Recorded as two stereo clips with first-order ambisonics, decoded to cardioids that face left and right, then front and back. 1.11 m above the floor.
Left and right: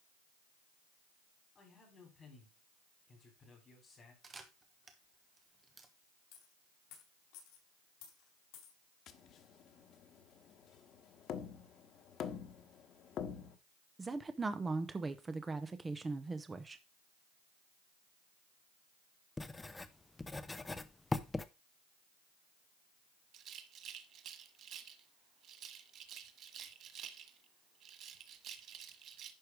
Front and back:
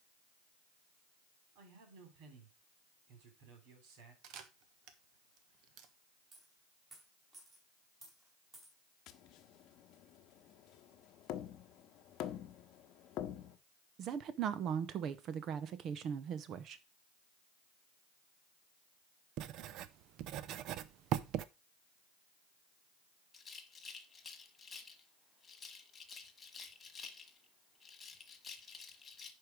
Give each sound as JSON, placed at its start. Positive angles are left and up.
{"t": 1.6, "sound": "a man speaking", "azimuth_deg": 160, "distance_m": 4.0}
{"t": 4.2, "sound": "a camera shutter", "azimuth_deg": -160, "distance_m": 1.2}
{"t": 6.3, "sound": "a dropped coin", "azimuth_deg": 110, "distance_m": 4.0}
{"t": 9.1, "sound": "tapping", "azimuth_deg": 40, "distance_m": 0.8}
{"t": 14.0, "sound": "a woman speaking", "azimuth_deg": -160, "distance_m": 0.6}
{"t": 19.4, "sound": "writing", "azimuth_deg": 170, "distance_m": 0.5}
{"t": 23.3, "sound": "a rattle", "azimuth_deg": -65, "distance_m": 1.2}